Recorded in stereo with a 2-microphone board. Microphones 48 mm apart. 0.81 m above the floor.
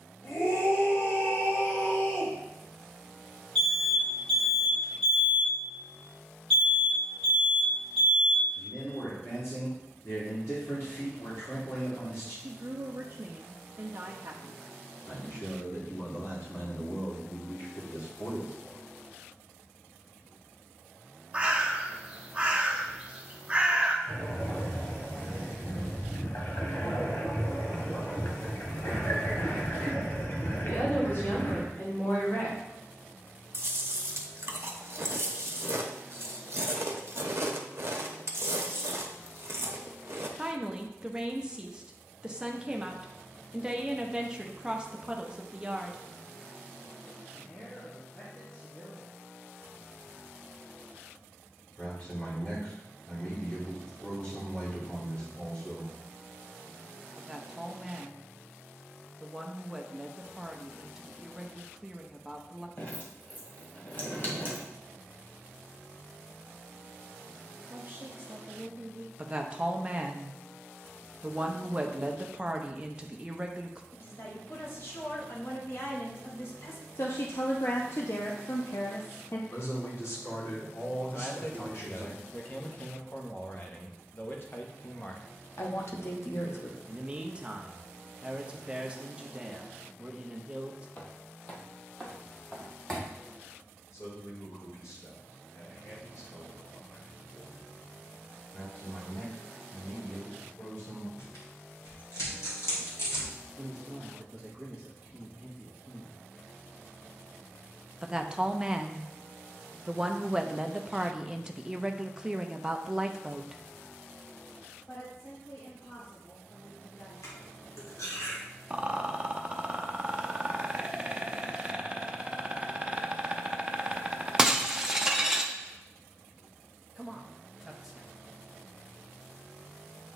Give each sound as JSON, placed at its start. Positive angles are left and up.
{"t": 0.2, "sound": "a scream", "side_deg": 60, "distance_m": 2.0}
{"t": 3.5, "sound": "an alarm", "side_deg": 10, "distance_m": 2.0}
{"t": 8.5, "sound": "a man speaking", "side_deg": 65, "distance_m": 2.5}
{"t": 12.4, "sound": "a woman speaking", "side_deg": -50, "distance_m": 0.6}
{"t": 15.1, "sound": "a man speaking", "side_deg": 60, "distance_m": 1.9}
{"t": 21.3, "sound": "a bird", "side_deg": -25, "distance_m": 0.7}
{"t": 24.1, "sound": "breathing", "side_deg": 50, "distance_m": 1.4}
{"t": 30.6, "sound": "a woman speaking", "side_deg": 45, "distance_m": 2.5}
{"t": 33.5, "sound": "chewing", "side_deg": -55, "distance_m": 0.8}
{"t": 40.4, "sound": "a woman speaking", "side_deg": -15, "distance_m": 0.7}
{"t": 47.3, "sound": "a man speaking", "side_deg": 30, "distance_m": 1.8}
{"t": 51.8, "sound": "a man speaking", "side_deg": 35, "distance_m": 2.5}
{"t": 57.2, "sound": "a woman speaking", "side_deg": -5, "distance_m": 0.7}
{"t": 62.8, "sound": "dripping", "side_deg": 40, "distance_m": 1.6}
{"t": 67.7, "sound": "a woman speaking", "side_deg": -35, "distance_m": 0.7}
{"t": 69.2, "sound": "a woman speaking", "side_deg": -20, "distance_m": 0.7}
{"t": 73.9, "sound": "a woman speaking", "side_deg": 55, "distance_m": 1.5}
{"t": 77.0, "sound": "a woman speaking", "side_deg": 60, "distance_m": 0.6}
{"t": 79.5, "sound": "a man speaking", "side_deg": 75, "distance_m": 2.5}
{"t": 81.1, "sound": "a man speaking", "side_deg": 40, "distance_m": 1.0}
{"t": 85.6, "sound": "a woman speaking", "side_deg": 60, "distance_m": 1.1}
{"t": 86.9, "sound": "a man speaking", "side_deg": -20, "distance_m": 0.7}
{"t": 91.0, "sound": "footsteps", "side_deg": 30, "distance_m": 1.2}
{"t": 93.9, "sound": "a man speaking", "side_deg": 75, "distance_m": 2.5}
{"t": 98.5, "sound": "a man speaking", "side_deg": 50, "distance_m": 2.5}
{"t": 101.2, "sound": "tearing paper", "side_deg": 70, "distance_m": 2.0}
{"t": 103.6, "sound": "a man speaking", "side_deg": -10, "distance_m": 1.3}
{"t": 108.0, "sound": "a woman speaking", "side_deg": -15, "distance_m": 0.5}
{"t": 114.9, "sound": "a woman speaking", "side_deg": 60, "distance_m": 2.0}
{"t": 117.2, "sound": "cutlery clinking", "side_deg": 85, "distance_m": 1.4}
{"t": 118.7, "sound": "a rattle", "side_deg": -20, "distance_m": 0.6}
{"t": 124.4, "sound": "breaking glass", "side_deg": -10, "distance_m": 0.5}
{"t": 127.0, "sound": "a man speaking", "side_deg": -5, "distance_m": 0.9}